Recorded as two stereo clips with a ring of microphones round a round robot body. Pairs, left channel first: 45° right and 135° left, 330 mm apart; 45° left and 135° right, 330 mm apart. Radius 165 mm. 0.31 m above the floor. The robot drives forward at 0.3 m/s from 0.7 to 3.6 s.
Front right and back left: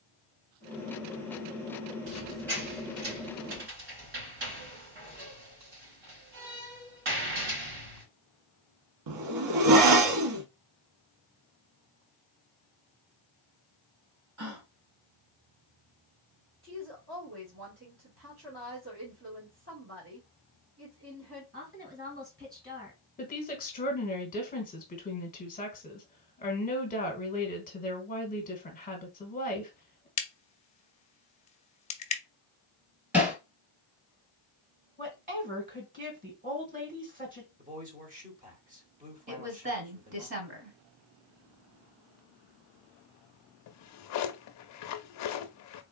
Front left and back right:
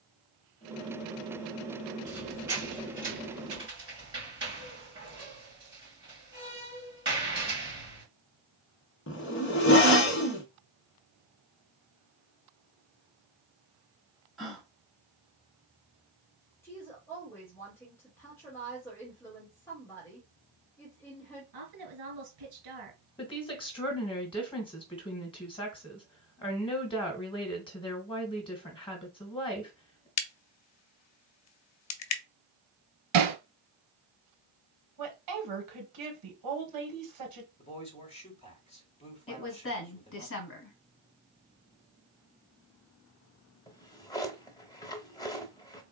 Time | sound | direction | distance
2.1 | a squeak | 145° left | 3 m
9.1 | a zipper | 105° left | 0.8 m
14.4 | a gasp | 135° left | 2 m
16.6 | a woman speaking | 120° left | 1.6 m
21.5 | a woman speaking | 150° right | 2.5 m
23.2 | a woman speaking | 10° right | 1.4 m
30.2 | a crack | 20° left | 0.5 m
33.1 | hammering | 140° right | 1.3 m
35.0 | a woman speaking | 160° right | 2.5 m
37.6 | a man speaking | 95° left | 1.3 m
39.3 | a woman speaking | 95° left | 1.8 m
43.7 | a drawer | 30° right | 0.5 m